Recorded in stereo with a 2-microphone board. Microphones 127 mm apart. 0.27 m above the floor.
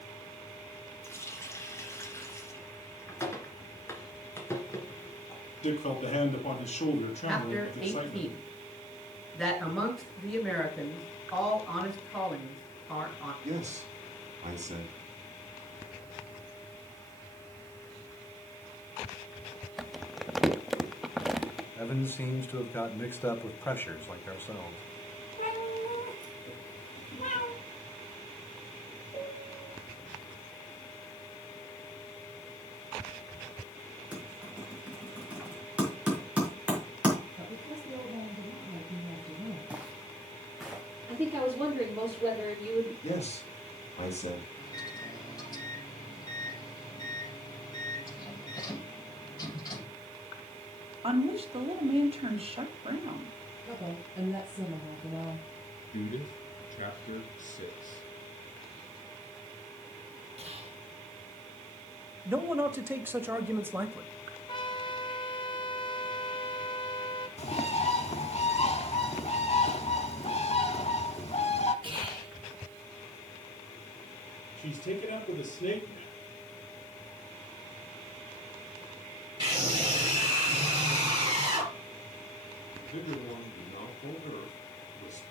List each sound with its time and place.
1.0 s a running tap: 20° left (ahead or behind), 2.5 m
5.6 s a man speaking: 55° left (ahead or behind), 3 m
7.3 s a man speaking: centre (ahead or behind), 4.5 m
13.4 s a man speaking: 60° right (ahead or behind), 2 m
19.8 s crumpling: centre (ahead or behind), 0.7 m
21.8 s a man speaking: 15° left (ahead or behind), 1.2 m
25.4 s a cat meowing: 75° left (ahead or behind), 3 m
29.1 s a piano: 45° left (ahead or behind), 3 m
34.1 s typing on a keyboard: 10° right (ahead or behind), 5 m
37.4 s a woman speaking: 30° right (ahead or behind), 5 m
39.7 s footsteps: 10° right (ahead or behind), 1.8 m; by 40.8 s centre (ahead or behind), 3 m
41.1 s a woman speaking: 15° right (ahead or behind), 6 m
43.0 s a man speaking: 55° left (ahead or behind), 3 m
44.6 s a microwave: 30° left (ahead or behind), 6.5 m
51.0 s a woman speaking: 45° right (ahead or behind), 1.6 m
53.6 s a woman speaking: 15° right (ahead or behind), 3.5 m
55.9 s a man speaking: 70° left (ahead or behind), 3 m
60.4 s whispering: 50° right (ahead or behind), 1.7 m
62.2 s a man speaking: 15° right (ahead or behind), 1.1 m
64.5 s a trumpet: 40° left (ahead or behind), 1.2 m
67.4 s a bird: 50° left (ahead or behind), 0.8 m
71.8 s whispering: 35° right (ahead or behind), 5 m
74.6 s a man speaking: 70° left (ahead or behind), 3.5 m
79.4 s a scream: 35° right (ahead or behind), 4 m
82.8 s a man speaking: 65° left (ahead or behind), 3.5 m